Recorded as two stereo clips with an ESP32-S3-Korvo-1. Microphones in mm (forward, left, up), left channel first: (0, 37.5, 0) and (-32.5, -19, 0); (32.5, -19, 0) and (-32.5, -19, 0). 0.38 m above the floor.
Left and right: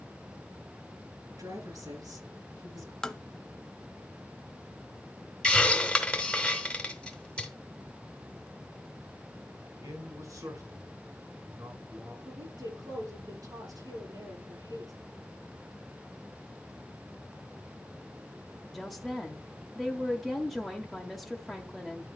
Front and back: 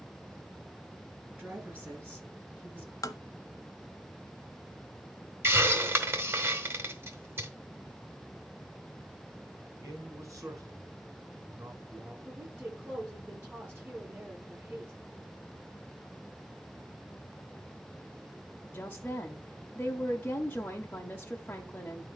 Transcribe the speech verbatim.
The driver says he was... In the circle, not long. He looked at clothes and been tossed here and there in her feet. Just then, they were again joined by Mister Franklin and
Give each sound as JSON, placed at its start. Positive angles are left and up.
{"t": 1.3, "sound": "a woman speaking", "azimuth_deg": -120, "distance_m": 5.0}
{"t": 3.0, "sound": "tapping", "azimuth_deg": -20, "distance_m": 0.7}
{"t": 5.4, "sound": "a hiss", "azimuth_deg": 130, "distance_m": 2.5}
{"t": 9.7, "sound": "a man speaking", "azimuth_deg": -140, "distance_m": 4.0}
{"t": 12.2, "sound": "a woman speaking", "azimuth_deg": -115, "distance_m": 7.5}
{"t": 18.7, "sound": "a woman speaking", "azimuth_deg": -35, "distance_m": 1.4}